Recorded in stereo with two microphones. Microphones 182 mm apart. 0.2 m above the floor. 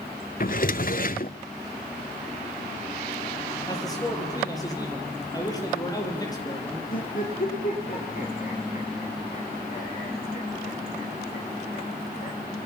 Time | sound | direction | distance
0.4 | a drawer | 55° left (ahead or behind) | 0.7 m
3.7 | a man speaking | 20° left (ahead or behind) | 6 m
6.9 | laughter | 55° left (ahead or behind) | 4.5 m